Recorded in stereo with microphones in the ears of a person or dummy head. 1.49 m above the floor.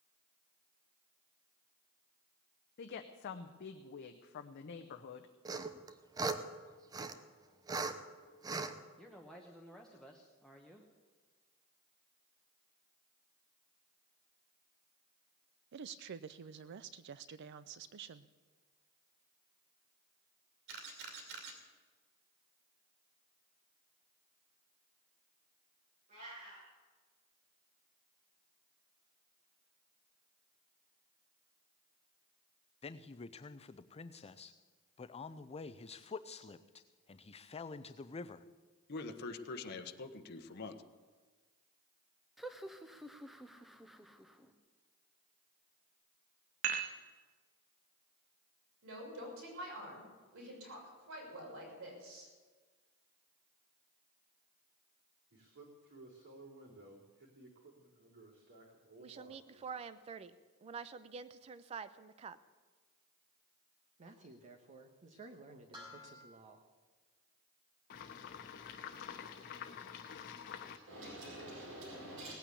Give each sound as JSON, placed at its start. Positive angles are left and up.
{"t": 2.8, "sound": "a woman speaking", "side_deg": 55, "distance_m": 0.8}
{"t": 5.5, "sound": "sawing", "side_deg": -20, "distance_m": 0.9}
{"t": 9.0, "sound": "a man speaking", "side_deg": 0, "distance_m": 1.1}
{"t": 15.7, "sound": "a woman speaking", "side_deg": -65, "distance_m": 0.6}
{"t": 20.7, "sound": "a camera shutter", "side_deg": -65, "distance_m": 2.5}
{"t": 26.1, "sound": "a cat meowing", "side_deg": -45, "distance_m": 10.0}
{"t": 32.8, "sound": "a man speaking", "side_deg": 30, "distance_m": 0.6}
{"t": 38.9, "sound": "a man speaking", "side_deg": 55, "distance_m": 1.4}
{"t": 42.4, "sound": "laughter", "side_deg": 0, "distance_m": 1.0}
{"t": 46.6, "sound": "dishes clattering", "side_deg": -45, "distance_m": 1.0}
{"t": 48.8, "sound": "a woman speaking", "side_deg": -80, "distance_m": 7.0}
{"t": 55.3, "sound": "a man speaking", "side_deg": -70, "distance_m": 3.5}
{"t": 59.0, "sound": "a woman speaking", "side_deg": -40, "distance_m": 0.7}
{"t": 64.0, "sound": "a man speaking", "side_deg": -40, "distance_m": 1.2}
{"t": 65.7, "sound": "dishes clattering", "side_deg": -30, "distance_m": 5.5}
{"t": 67.9, "sound": "boiling", "side_deg": 40, "distance_m": 1.0}
{"t": 70.9, "sound": "a dropped coin", "side_deg": -70, "distance_m": 5.0}